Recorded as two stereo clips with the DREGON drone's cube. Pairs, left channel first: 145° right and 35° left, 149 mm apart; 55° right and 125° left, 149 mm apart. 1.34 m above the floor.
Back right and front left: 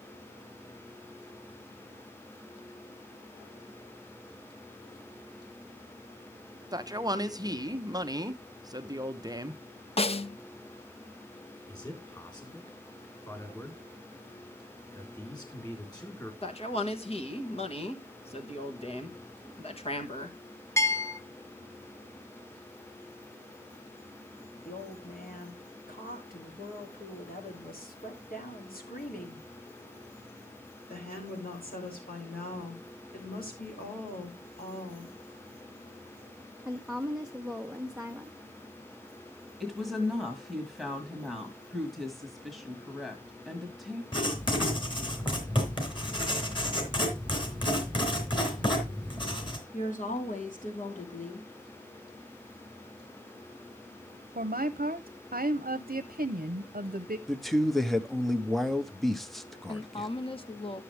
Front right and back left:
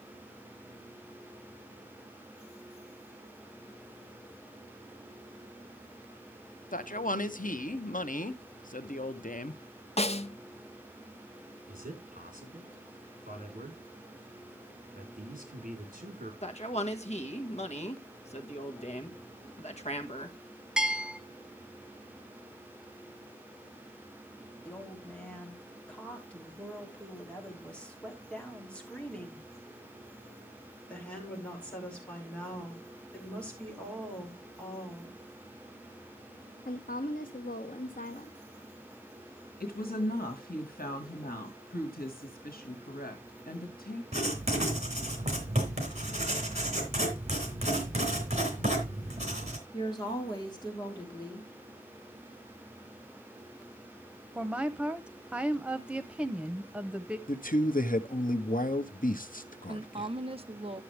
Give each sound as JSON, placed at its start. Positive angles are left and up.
{"t": 6.7, "sound": "a man speaking", "azimuth_deg": -30, "distance_m": 0.7}
{"t": 10.0, "sound": "a snare drum", "azimuth_deg": -100, "distance_m": 0.5}
{"t": 11.7, "sound": "a man speaking", "azimuth_deg": 150, "distance_m": 3.5}
{"t": 16.4, "sound": "a man speaking", "azimuth_deg": -100, "distance_m": 1.5}
{"t": 20.8, "sound": "a bell", "azimuth_deg": -160, "distance_m": 0.8}
{"t": 24.6, "sound": "a woman speaking", "azimuth_deg": -140, "distance_m": 2.5}
{"t": 30.9, "sound": "a woman speaking", "azimuth_deg": -135, "distance_m": 5.0}
{"t": 36.6, "sound": "a woman speaking", "azimuth_deg": -50, "distance_m": 1.0}
{"t": 39.6, "sound": "a woman speaking", "azimuth_deg": -55, "distance_m": 1.6}
{"t": 44.1, "sound": "writing", "azimuth_deg": 160, "distance_m": 3.0}
{"t": 49.7, "sound": "a woman speaking", "azimuth_deg": -115, "distance_m": 3.0}
{"t": 54.4, "sound": "a woman speaking", "azimuth_deg": 40, "distance_m": 0.6}
{"t": 57.3, "sound": "a man speaking", "azimuth_deg": -55, "distance_m": 1.0}
{"t": 59.7, "sound": "a woman speaking", "azimuth_deg": 170, "distance_m": 0.6}